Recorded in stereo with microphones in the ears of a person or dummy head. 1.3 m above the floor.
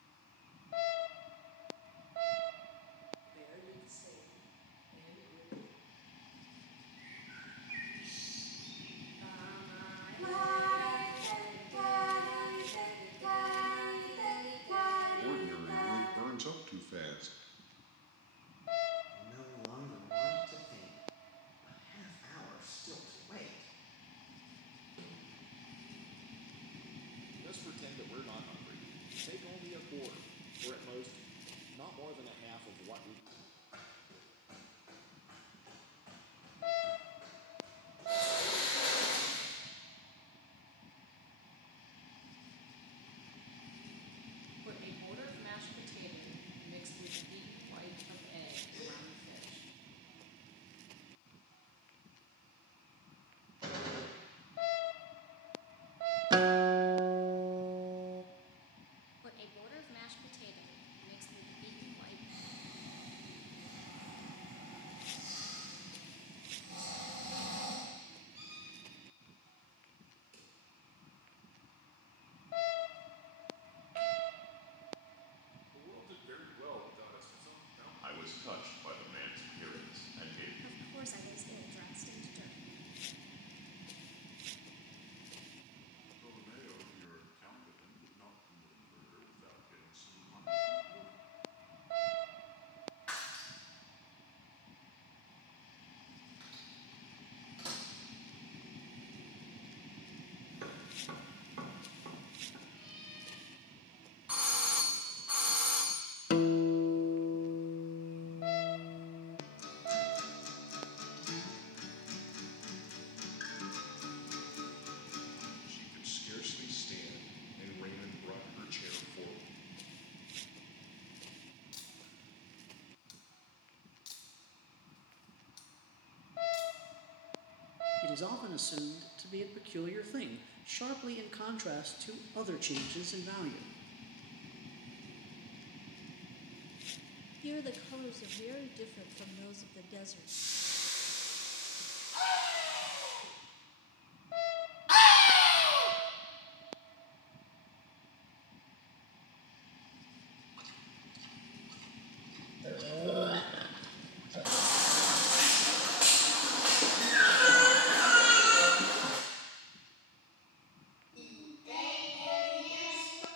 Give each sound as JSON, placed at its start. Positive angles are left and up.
{"t": 3.3, "sound": "a woman speaking", "side_deg": -65, "distance_m": 1.4}
{"t": 5.5, "sound": "a crack", "side_deg": 60, "distance_m": 0.9}
{"t": 7.0, "sound": "a bird", "side_deg": -65, "distance_m": 2.0}
{"t": 9.2, "sound": "singing", "side_deg": -65, "distance_m": 0.9}
{"t": 15.2, "sound": "a man speaking", "side_deg": -75, "distance_m": 1.0}
{"t": 19.1, "sound": "a man speaking", "side_deg": 15, "distance_m": 1.4}
{"t": 25.0, "sound": "a snare drum", "side_deg": -55, "distance_m": 1.6}
{"t": 27.4, "sound": "a man speaking", "side_deg": -20, "distance_m": 0.6}
{"t": 33.3, "sound": "running footsteps", "side_deg": -15, "distance_m": 3.0}
{"t": 38.1, "sound": "a sliding door", "side_deg": 30, "distance_m": 1.5}
{"t": 44.6, "sound": "a woman speaking", "side_deg": -55, "distance_m": 1.0}
{"t": 48.7, "sound": "a gasp", "side_deg": 35, "distance_m": 1.3}
{"t": 53.6, "sound": "a gunshot", "side_deg": -25, "distance_m": 5.0}
{"t": 56.3, "sound": "a guitar", "side_deg": -25, "distance_m": 0.5}
{"t": 59.2, "sound": "a woman speaking", "side_deg": 55, "distance_m": 0.7}
{"t": 62.3, "sound": "snoring", "side_deg": -45, "distance_m": 3.5}
{"t": 68.3, "sound": "a squeak", "side_deg": -15, "distance_m": 3.0}
{"t": 70.3, "sound": "a drawer", "side_deg": -40, "distance_m": 0.9}
{"t": 75.7, "sound": "a man speaking", "side_deg": -50, "distance_m": 1.5}
{"t": 78.0, "sound": "a man speaking", "side_deg": -20, "distance_m": 1.2}
{"t": 80.6, "sound": "a woman speaking", "side_deg": -60, "distance_m": 0.7}
{"t": 86.2, "sound": "a man speaking", "side_deg": 5, "distance_m": 4.0}
{"t": 93.1, "sound": "breaking glass", "side_deg": 5, "distance_m": 1.5}
{"t": 96.4, "sound": "a microwave", "side_deg": -25, "distance_m": 1.6}
{"t": 100.5, "sound": "tapping", "side_deg": -60, "distance_m": 1.4}
{"t": 102.7, "sound": "a cat meowing", "side_deg": 25, "distance_m": 4.5}
{"t": 104.3, "sound": "a doorbell", "side_deg": -5, "distance_m": 0.5}
{"t": 106.3, "sound": "a guitar", "side_deg": 50, "distance_m": 0.5}
{"t": 109.4, "sound": "a guitar", "side_deg": 75, "distance_m": 1.0}
{"t": 115.7, "sound": "a man speaking", "side_deg": 70, "distance_m": 1.4}
{"t": 121.7, "sound": "a camera shutter", "side_deg": 30, "distance_m": 0.7}
{"t": 128.0, "sound": "a man speaking", "side_deg": -45, "distance_m": 0.6}
{"t": 132.7, "sound": "a thud", "side_deg": 35, "distance_m": 1.5}
{"t": 137.4, "sound": "a woman speaking", "side_deg": 40, "distance_m": 0.6}
{"t": 140.3, "sound": "frying", "side_deg": -30, "distance_m": 3.0}
{"t": 142.1, "sound": "a scream", "side_deg": 65, "distance_m": 1.6}
{"t": 144.9, "sound": "a scream", "side_deg": 40, "distance_m": 0.5}
{"t": 150.6, "sound": "chewing", "side_deg": -25, "distance_m": 0.7}
{"t": 154.4, "sound": "a baby crying", "side_deg": -10, "distance_m": 1.2}
{"t": 161.1, "sound": "singing", "side_deg": 30, "distance_m": 2.5}